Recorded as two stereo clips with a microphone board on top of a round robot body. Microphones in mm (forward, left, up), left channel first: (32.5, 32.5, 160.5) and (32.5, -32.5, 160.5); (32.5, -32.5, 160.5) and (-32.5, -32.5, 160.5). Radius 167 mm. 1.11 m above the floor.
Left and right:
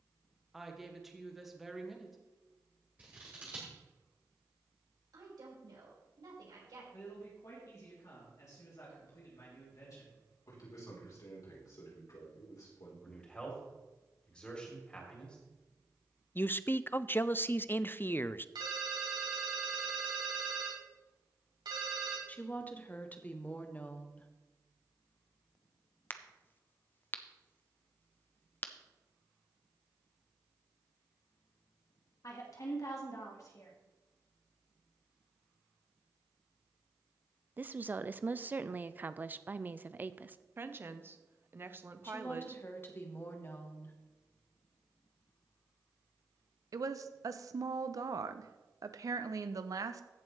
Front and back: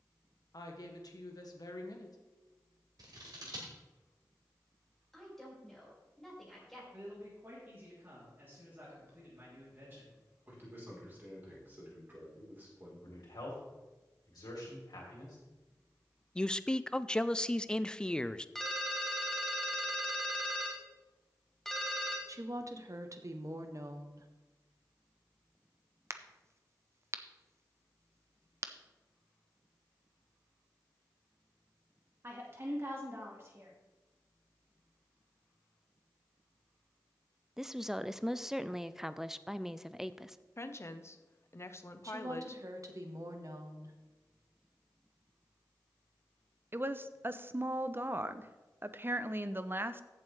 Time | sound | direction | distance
0.5 | a woman speaking | 5° right | 1.8 m
3.0 | scissors | 160° right | 1.7 m
5.1 | a woman speaking | 85° right | 5 m
6.9 | a man speaking | 125° left | 3 m
10.5 | a man speaking | 120° left | 3.5 m
13.0 | a man speaking | 15° left | 3 m
16.4 | a man speaking | 65° left | 0.5 m
18.6 | a ringtone | 85° right | 1.2 m
22.3 | a woman speaking | 155° left | 0.8 m
26.1 | a crack | 145° left | 0.8 m
32.2 | a woman speaking | 125° left | 1.8 m
37.6 | a woman speaking | 100° right | 0.6 m
40.6 | a woman speaking | 40° right | 0.9 m
42.0 | a woman speaking | 145° left | 1.3 m
46.7 | a woman speaking | 120° right | 0.6 m